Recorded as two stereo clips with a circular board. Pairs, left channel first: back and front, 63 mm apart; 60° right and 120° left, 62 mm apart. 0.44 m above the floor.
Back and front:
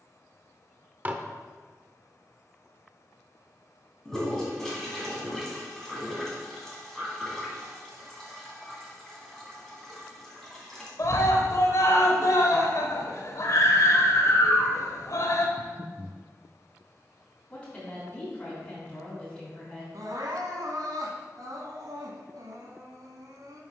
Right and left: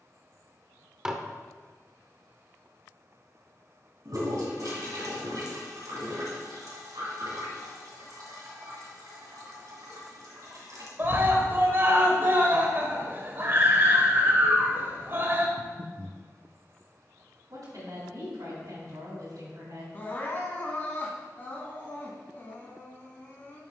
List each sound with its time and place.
1.1 s dishes clattering: 45° left, 0.6 m
4.0 s a toilet flushing: 95° left, 2.5 m
11.0 s a scream: 165° left, 1.4 m
15.6 s breathing: 70° left, 1.1 m
17.5 s a woman speaking: 110° left, 3.5 m
19.9 s crying: straight ahead, 1.4 m